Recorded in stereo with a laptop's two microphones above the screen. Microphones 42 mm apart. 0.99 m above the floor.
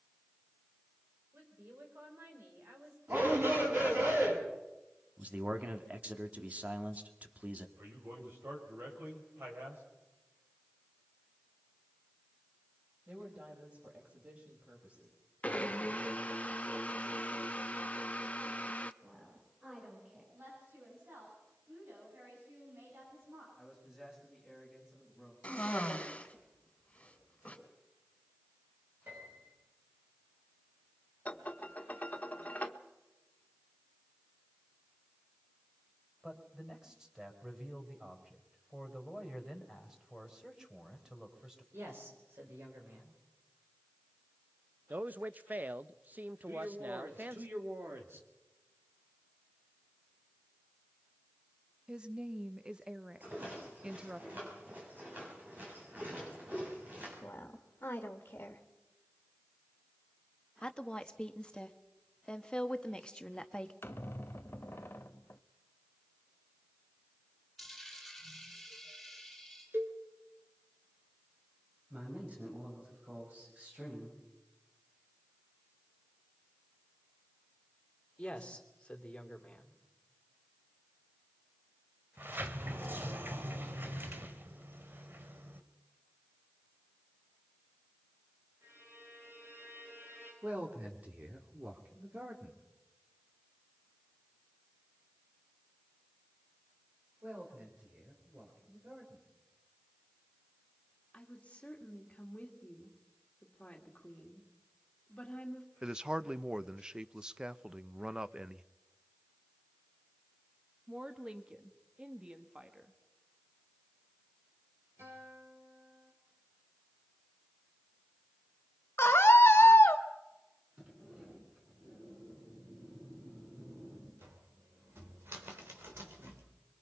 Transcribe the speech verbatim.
Was the organ of Exeter to be silenced to please it? Are you going to start directly? I asked. They were diamonds for exhibition purposes. Well, I don't care. Left to himself, Pluto very soon made up his mind. I was possessed with the arrogance of a broken. But the next step revealed the object, for the lawyer then asked for a search warrant to look for stuff. Yes, said the younger man. Those which failed seem to, to us now fancy. To your wards. His name is Eric. Interrupted. Well, I don't care. Add the whites beaten stiff, then fill with the mixture and let bake. My amazement was, of course, extreme. Yes, said the younger man. Well then, dear, walk in the garden. Well then, dear, walk in the garden. I would certainly come with you, replied the queen, but I'm afraid... It is hardly more than a shapeless scaffolding run up any. Mort Lincoln, Indian fighter.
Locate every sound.
1.3 s a woman speaking: 70° right (ahead or behind), 4.5 m
3.1 s a shout: 60° right (ahead or behind), 8.5 m
5.2 s a man speaking: 35° right (ahead or behind), 2 m
7.8 s a man speaking: 80° right, 5 m
13.1 s a woman speaking: 45° right (ahead or behind), 5 m
15.4 s a blender: 35° left (ahead or behind), 0.5 m
19.0 s a woman speaking: 30° right (ahead or behind), 5.5 m
20.3 s a woman speaking: 70° right (ahead or behind), 9.5 m
23.6 s a man speaking: 10° right (ahead or behind), 6.5 m
25.4 s a cough: 30° left (ahead or behind), 3.5 m
29.1 s a piano: 55° right (ahead or behind), 7.5 m
31.2 s dishes clattering: 40° left (ahead or behind), 1.6 m
36.2 s a man speaking: 15° right (ahead or behind), 4 m
41.7 s a man speaking: 75° right (ahead or behind), 5 m
44.9 s a man speaking: 45° right (ahead or behind), 0.7 m
46.5 s a man speaking: 65° right (ahead or behind), 2.5 m
51.9 s a woman speaking: 20° right (ahead or behind), 0.8 m
53.2 s a rattle: 50° right (ahead or behind), 8 m
57.2 s a woman speaking: 60° left (ahead or behind), 1.7 m
60.6 s a woman speaking: 20° left (ahead or behind), 1.4 m
63.8 s a squeak: 65° left (ahead or behind), 0.5 m
67.6 s a dropped coin: centre (ahead or behind), 5 m
69.7 s a cowbell: 65° right (ahead or behind), 2.5 m
71.9 s a man speaking: 40° right (ahead or behind), 6.5 m
78.2 s a man speaking: 25° left (ahead or behind), 3.5 m
82.2 s a sliding door: 55° right (ahead or behind), 1.2 m
88.6 s a violin: 75° right (ahead or behind), 8.5 m
90.4 s a man speaking: 40° right (ahead or behind), 2.5 m
97.2 s a man speaking: 40° right (ahead or behind), 5 m
101.1 s a woman speaking: 30° left (ahead or behind), 2 m
105.8 s a man speaking: 20° right (ahead or behind), 0.7 m
110.9 s a woman speaking: 20° right (ahead or behind), 1.7 m
115.0 s a guitar: 85° right, 10 m
119.0 s a scream: 80° left, 1.6 m
120.8 s a sliding door: 35° right (ahead or behind), 5 m
124.2 s a cupboard door: 70° right (ahead or behind), 3 m